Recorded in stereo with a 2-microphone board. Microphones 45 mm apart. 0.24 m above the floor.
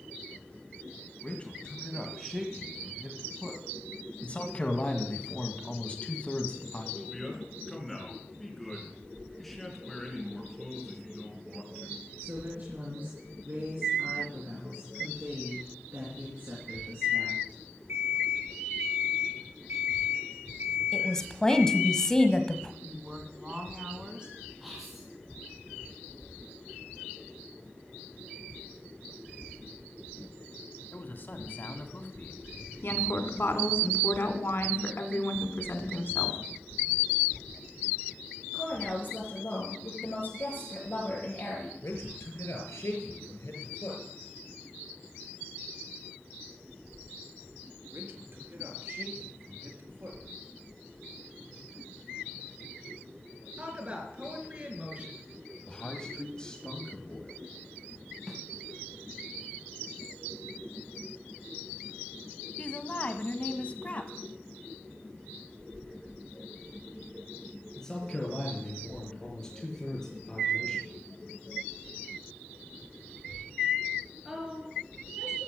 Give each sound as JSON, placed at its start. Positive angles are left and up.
{"t": 1.2, "sound": "a man speaking", "side_deg": 30, "distance_m": 1.6}
{"t": 4.2, "sound": "a man speaking", "side_deg": 30, "distance_m": 1.9}
{"t": 6.9, "sound": "a man speaking", "side_deg": 5, "distance_m": 3.5}
{"t": 12.2, "sound": "a woman speaking", "side_deg": -45, "distance_m": 3.0}
{"t": 17.9, "sound": "an alarm clock", "side_deg": -60, "distance_m": 7.0}
{"t": 20.9, "sound": "a woman speaking", "side_deg": 15, "distance_m": 1.2}
{"t": 22.8, "sound": "a woman speaking", "side_deg": -20, "distance_m": 2.5}
{"t": 24.6, "sound": "whispering", "side_deg": 0, "distance_m": 3.5}
{"t": 30.9, "sound": "a man speaking", "side_deg": 50, "distance_m": 1.8}
{"t": 32.8, "sound": "a woman speaking", "side_deg": 60, "distance_m": 1.8}
{"t": 38.5, "sound": "a woman speaking", "side_deg": 50, "distance_m": 5.5}
{"t": 41.8, "sound": "a man speaking", "side_deg": 70, "distance_m": 5.5}
{"t": 47.9, "sound": "a man speaking", "side_deg": -60, "distance_m": 3.5}
{"t": 53.6, "sound": "a woman speaking", "side_deg": -30, "distance_m": 3.5}
{"t": 55.7, "sound": "a man speaking", "side_deg": 20, "distance_m": 1.7}
{"t": 58.3, "sound": "a snare drum", "side_deg": 5, "distance_m": 1.7}
{"t": 62.6, "sound": "a woman speaking", "side_deg": 35, "distance_m": 1.4}
{"t": 67.8, "sound": "a man speaking", "side_deg": 15, "distance_m": 5.0}
{"t": 74.2, "sound": "a woman speaking", "side_deg": -10, "distance_m": 4.5}